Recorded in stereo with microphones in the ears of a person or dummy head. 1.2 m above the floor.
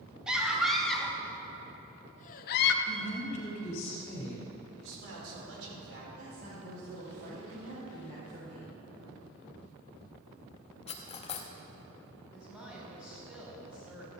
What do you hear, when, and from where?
0.3 s a scream: 5° right (ahead or behind), 2 m; by 2.8 s 60° left (ahead or behind), 0.9 m
2.9 s a woman speaking: 55° left (ahead or behind), 4 m
4.8 s a man speaking: 70° right (ahead or behind), 4.5 m
6.2 s a woman speaking: 65° right (ahead or behind), 5 m
10.9 s cutlery clinking: 30° left (ahead or behind), 0.9 m
12.3 s a woman speaking: 5° right (ahead or behind), 4.5 m